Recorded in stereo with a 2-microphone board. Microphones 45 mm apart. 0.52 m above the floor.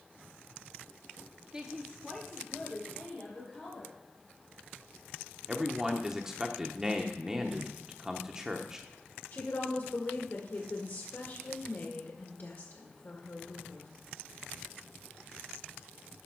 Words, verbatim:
They taste twice as good as any other color. Everyone is expected, nay, commanded, to come to church. She could almost believe that he had been specially made and destined for her rule.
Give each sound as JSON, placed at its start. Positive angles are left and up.
{"t": 1.5, "sound": "a woman speaking", "side_deg": -20, "distance_m": 0.8}
{"t": 5.5, "sound": "a man speaking", "side_deg": -10, "distance_m": 0.8}
{"t": 9.3, "sound": "a woman speaking", "side_deg": 55, "distance_m": 1.6}